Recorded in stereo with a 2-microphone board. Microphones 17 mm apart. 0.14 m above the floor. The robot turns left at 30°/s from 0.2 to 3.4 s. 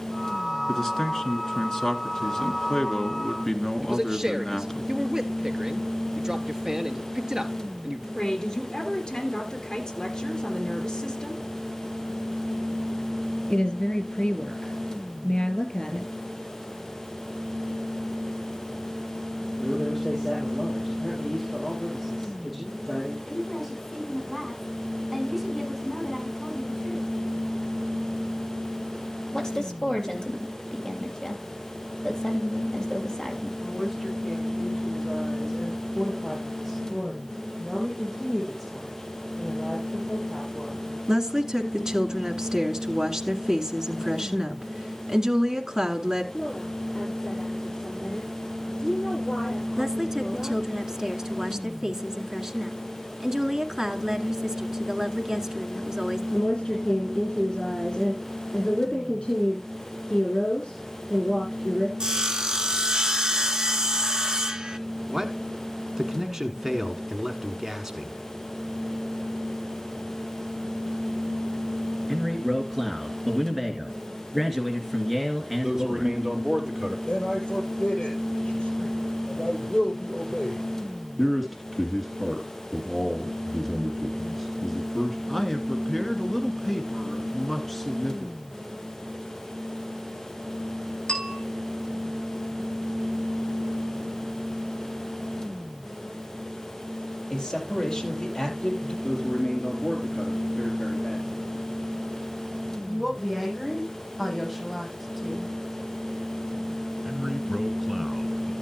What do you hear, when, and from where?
0.7 s a man speaking: 130° left, 1.6 m; by 4.8 s 50° left, 1.6 m
3.8 s a man speaking: 40° right (ahead or behind), 2.5 m
8.2 s a woman speaking: 55° left (ahead or behind), 3 m
13.5 s a woman speaking: 70° left (ahead or behind), 3 m
19.6 s a man speaking: centre (ahead or behind), 5 m
23.3 s a woman speaking: 20° right (ahead or behind), 10 m
29.3 s a woman speaking: 35° left (ahead or behind), 4.5 m
33.6 s a woman speaking: 20° left (ahead or behind), 9.5 m
36.0 s a woman speaking: 10° left (ahead or behind), 4.5 m
41.1 s a woman speaking: 40° right (ahead or behind), 1.8 m
46.3 s a woman speaking: 55° left (ahead or behind), 6 m
49.8 s a woman speaking: 35° right (ahead or behind), 2.0 m
56.3 s a woman speaking: 65° left (ahead or behind), 3.5 m
62.0 s sawing: 45° right (ahead or behind), 0.9 m
65.1 s a man speaking: 25° right (ahead or behind), 1.3 m
72.1 s a man speaking: 5° left (ahead or behind), 2 m
75.6 s a man speaking: 35° right (ahead or behind), 3.5 m
77.1 s a man speaking: 80° left, 7.5 m
81.2 s a man speaking: 10° left (ahead or behind), 2 m
85.3 s a man speaking: 15° left (ahead or behind), 1.5 m
91.1 s a bell: 45° left (ahead or behind), 6 m
97.3 s a man speaking: 40° left (ahead or behind), 4.5 m
99.0 s a man speaking: 45° left (ahead or behind), 3 m
102.9 s a woman speaking: 5° right (ahead or behind), 6.5 m
107.0 s a man speaking: 15° right (ahead or behind), 1.3 m